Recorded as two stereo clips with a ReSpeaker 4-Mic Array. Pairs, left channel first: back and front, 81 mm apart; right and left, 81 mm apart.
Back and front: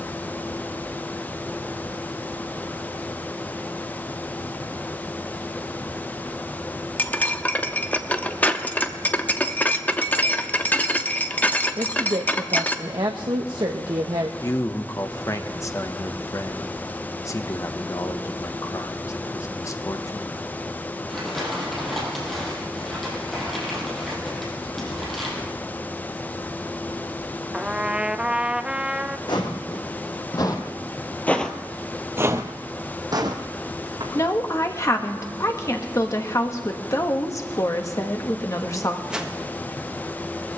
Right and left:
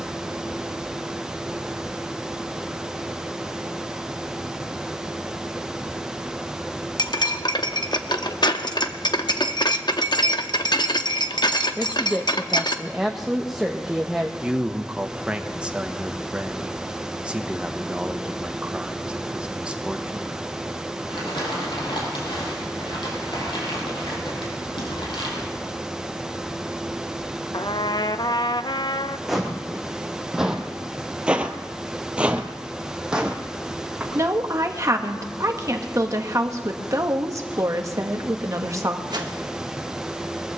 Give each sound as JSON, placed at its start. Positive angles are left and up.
{"t": 7.0, "sound": "cutlery clinking", "azimuth_deg": -110, "distance_m": 0.8}
{"t": 11.8, "sound": "a woman speaking", "azimuth_deg": 5, "distance_m": 0.9}
{"t": 14.4, "sound": "a man speaking", "azimuth_deg": 160, "distance_m": 0.9}
{"t": 21.1, "sound": "crumpling", "azimuth_deg": -90, "distance_m": 5.0}
{"t": 27.5, "sound": "a trumpet", "azimuth_deg": -75, "distance_m": 0.5}
{"t": 29.3, "sound": "footsteps", "azimuth_deg": 175, "distance_m": 2.5}
{"t": 34.1, "sound": "a woman speaking", "azimuth_deg": 135, "distance_m": 1.4}
{"t": 39.1, "sound": "a whoosh", "azimuth_deg": 80, "distance_m": 1.4}